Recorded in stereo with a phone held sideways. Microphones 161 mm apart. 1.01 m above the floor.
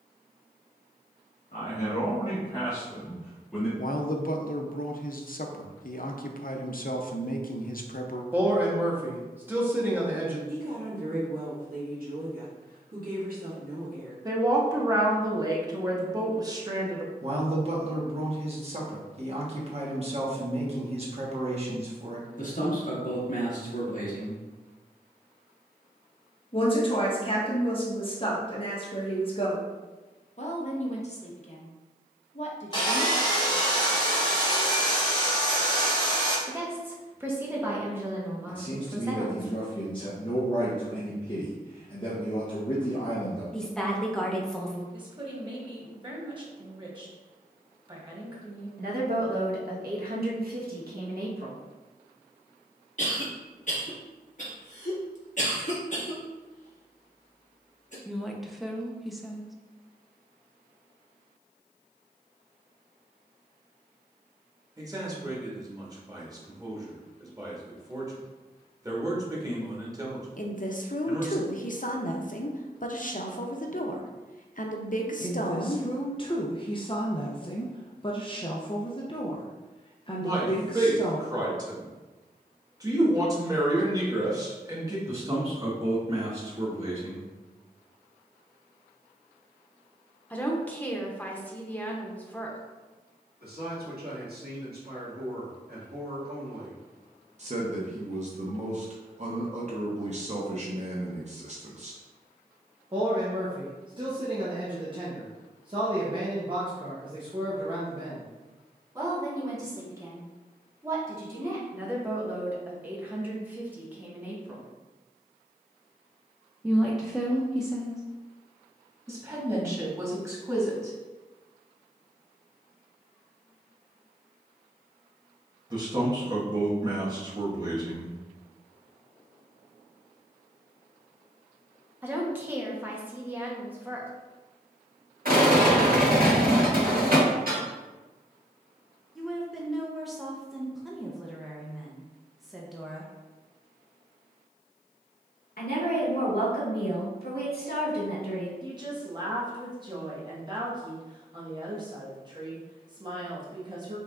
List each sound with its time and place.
1.5 s a man speaking: 55° left (ahead or behind), 1.5 m; by 3.7 s centre (ahead or behind), 1.6 m
3.8 s a man speaking: 60° left (ahead or behind), 0.6 m
8.3 s a man speaking: 15° right (ahead or behind), 1.1 m
10.5 s a woman speaking: 60° right (ahead or behind), 1.6 m
14.2 s a woman speaking: 20° right (ahead or behind), 0.8 m
17.2 s a man speaking: 40° right (ahead or behind), 1.1 m
22.4 s a man speaking: 55° left (ahead or behind), 1.7 m
26.5 s a woman speaking: 35° left (ahead or behind), 1.3 m
30.4 s a woman speaking: 45° left (ahead or behind), 0.9 m
32.7 s sawing: 25° left (ahead or behind), 1.1 m
36.5 s a woman speaking: 15° right (ahead or behind), 1.0 m
38.5 s a man speaking: 30° left (ahead or behind), 0.9 m
43.5 s a woman speaking: 5° left (ahead or behind), 0.9 m
44.9 s a woman speaking: 30° right (ahead or behind), 1.3 m
48.8 s a woman speaking: 70° right (ahead or behind), 1.2 m
53.0 s a cough: 50° left (ahead or behind), 1.8 m
58.0 s a woman speaking: centre (ahead or behind), 0.7 m
64.8 s a man speaking: 20° right (ahead or behind), 1.1 m
70.4 s a woman speaking: 55° left (ahead or behind), 0.6 m
75.2 s a woman speaking: 30° left (ahead or behind), 0.5 m
80.2 s a man speaking: 25° right (ahead or behind), 1.3 m
85.1 s a man speaking: 35° right (ahead or behind), 1.8 m
90.3 s a woman speaking: 10° left (ahead or behind), 0.7 m
93.4 s a man speaking: 80° right, 1.9 m
97.4 s a man speaking: 45° right (ahead or behind), 0.7 m
102.9 s a man speaking: 35° right (ahead or behind), 0.9 m
109.0 s a woman speaking: 20° right (ahead or behind), 2 m
111.7 s a woman speaking: 10° right (ahead or behind), 1.1 m
116.6 s a woman speaking: 5° right (ahead or behind), 0.5 m
119.1 s a woman speaking: 15° right (ahead or behind), 1.3 m
125.7 s a man speaking: 25° right (ahead or behind), 1.3 m
132.0 s a woman speaking: 15° right (ahead or behind), 0.9 m
135.2 s a rattle: 65° right (ahead or behind), 1.7 m
139.2 s a woman speaking: centre (ahead or behind), 0.7 m
145.6 s a woman speaking: 70° left (ahead or behind), 1.8 m
148.6 s a woman speaking: 30° right (ahead or behind), 1.2 m